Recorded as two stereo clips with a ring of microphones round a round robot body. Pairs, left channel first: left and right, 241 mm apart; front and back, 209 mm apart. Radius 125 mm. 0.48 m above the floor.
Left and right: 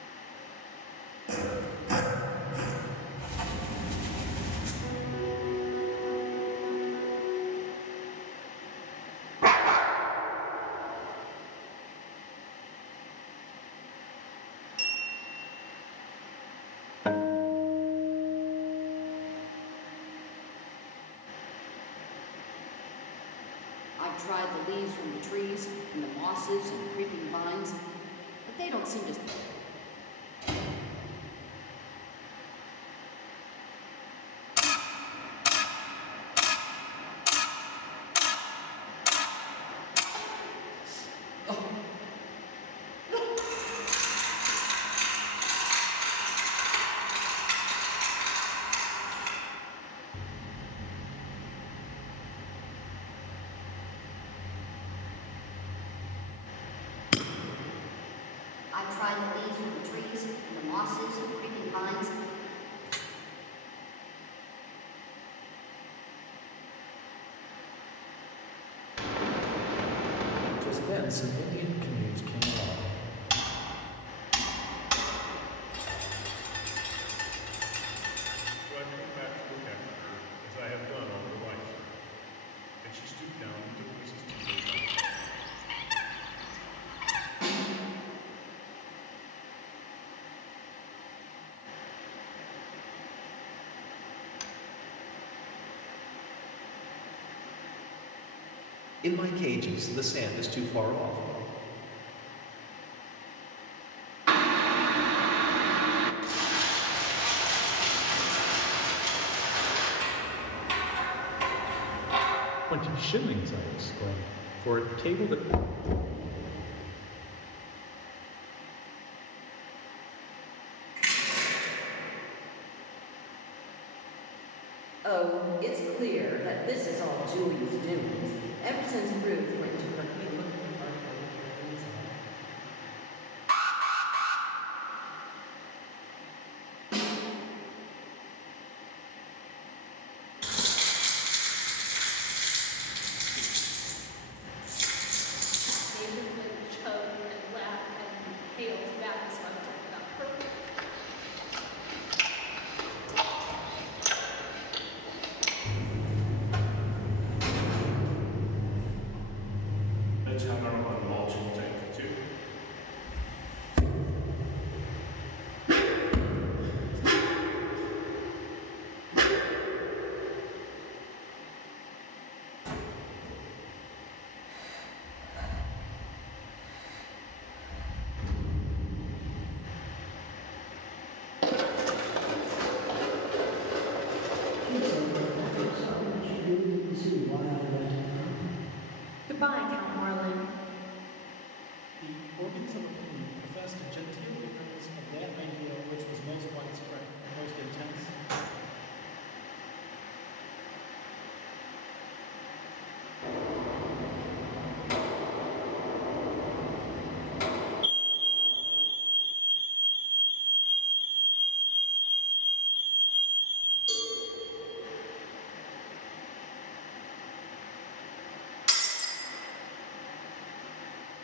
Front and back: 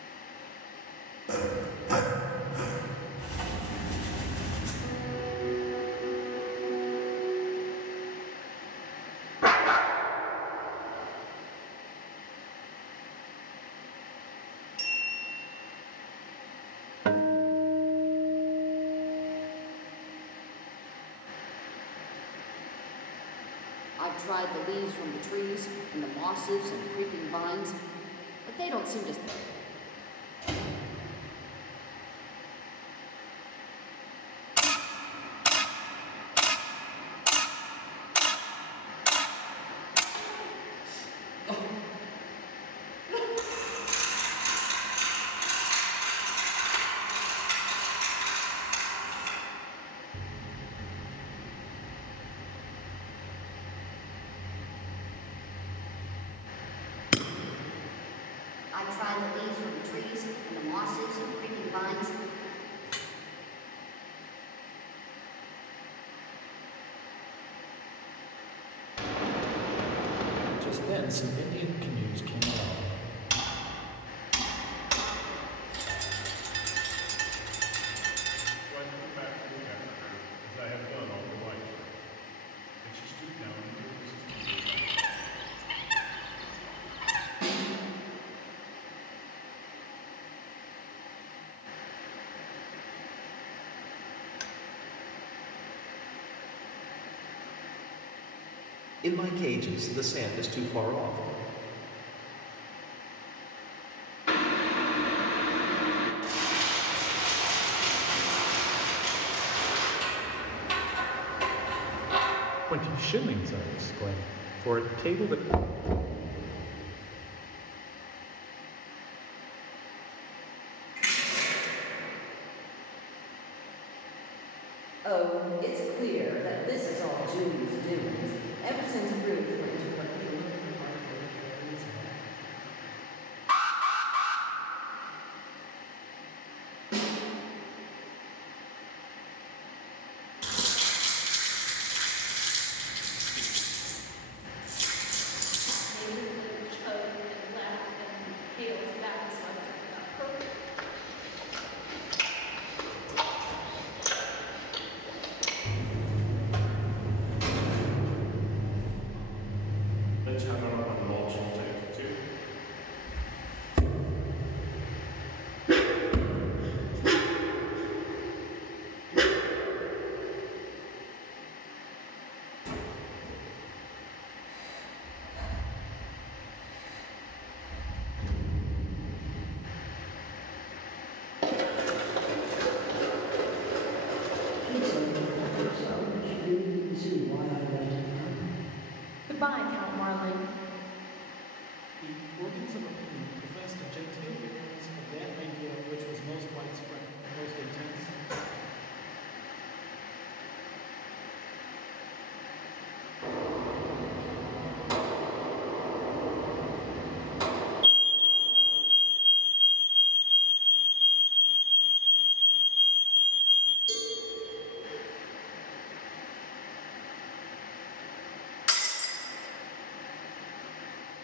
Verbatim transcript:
I've tried the leaves from the trees and the mosses and creeping vines, but they don't seem to... I've tried the leaves from the trees and the mosses and creeping vines. Just then, some Indian canoes came along. So I turned back to look after her, as I had done all her life. And she stooped down and took Missus Peter by the hand. In my cages, the sand is too far off. Twenty shillings, I exclaimed, for a table that... Oh, it's clear that this is all Julie's doings. Ever since Ruth went into her... You look the part very carefully as well. They looked at each other and laughed and inhaled tobacco smoke and got perfect. Let's hang our own mulching tank too. It's a pathetic sight. She really didn't see why I left her company. Goodbye, Count Marling. The organs of opinion profess a genteel ignorance of that idea which was most widespread, most intense.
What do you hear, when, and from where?
1.3 s sawing: 120° right, 1.8 m
3.2 s writing: 80° right, 1.6 m
4.8 s a piano: 60° right, 3 m
9.4 s a dog barking: 35° right, 1.5 m
14.8 s a clink: 65° right, 3.5 m
17.1 s a guitar: 175° left, 0.6 m
24.0 s a woman speaking: 50° left, 0.9 m
29.3 s a microwave: 100° right, 2 m
34.6 s a camera shutter: 80° left, 0.7 m
40.1 s crying: 35° right, 1.3 m
43.4 s a dropped coin: 110° right, 2.5 m
50.1 s footsteps: straight behind, 0.5 m; by 57.0 s 85° right, 3.5 m
57.1 s breaking glass: 40° left, 0.6 m
58.7 s a woman speaking: 90° right, 2.5 m
62.9 s dripping: 40° right, 0.7 m
69.0 s a pop: 70° right, 3 m
70.6 s a man speaking: 160° left, 0.9 m
72.4 s typing on a keyboard: 120° right, 2.5 m
75.7 s a bird: 175° left, 0.6 m
78.7 s a man speaking: 65° right, 2 m
84.3 s a bird: 65° left, 0.6 m
87.4 s a snare drum: 130° right, 3 m
94.4 s tapping: 25° left, 0.6 m
99.0 s a man speaking: 120° right, 1.3 m
104.3 s boiling: 65° right, 0.5 m
106.2 s crumpling: 75° right, 3.5 m
110.0 s scissors: 95° right, 3 m
112.7 s a man speaking: 120° left, 0.7 m
115.5 s knocking: 75° left, 0.5 m
121.0 s crushing: 65° right, 3.5 m
125.0 s a woman speaking: 70° right, 1.5 m
130.1 s a man speaking: 140° right, 2.5 m
133.5 s an alarm: 100° right, 1.3 m
136.9 s a snare drum: 125° right, 3 m
140.4 s crumpling: 145° right, 3.5 m
145.9 s a woman speaking: 70° right, 1.8 m
150.4 s chewing: 75° right, 1.2 m
155.6 s a buzzer: 125° right, 2 m
160.3 s hammering: 120° right, 1.7 m
165.7 s a dog barking: 90° right, 1.7 m
172.7 s breathing: 40° right, 1.6 m
178.2 s an explosion: 130° right, 3 m
181.4 s running footsteps: 120° right, 0.7 m; by 185.6 s 125° right, 5 m
184.6 s a man speaking: 100° right, 1.2 m
189.3 s a woman speaking: 70° right, 1.5 m
192.0 s a man speaking: 105° right, 1.6 m
198.3 s a gunshot: 80° right, 0.5 m
203.2 s a gunshot: 120° left, 1.1 m
207.8 s a fire alarm: 135° right, 1.9 m
213.9 s a cowbell: 55° right, 2.5 m
218.7 s breaking glass: 45° right, 2 m